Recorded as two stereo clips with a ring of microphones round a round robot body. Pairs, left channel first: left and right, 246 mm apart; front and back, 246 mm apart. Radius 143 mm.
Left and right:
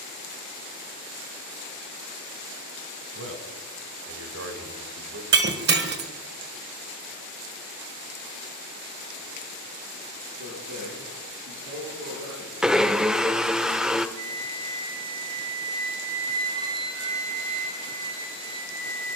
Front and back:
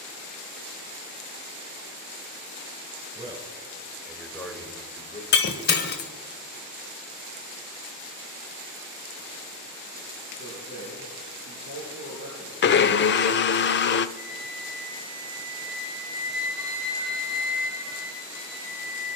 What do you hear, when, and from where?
3.1 s a man speaking: 110° right, 3 m; by 5.2 s 65° right, 2.5 m
5.3 s breaking glass: 45° right, 1.3 m
10.4 s a man speaking: 50° right, 8 m
12.6 s a blender: 5° right, 0.7 m
14.2 s a flute: 95° right, 8.5 m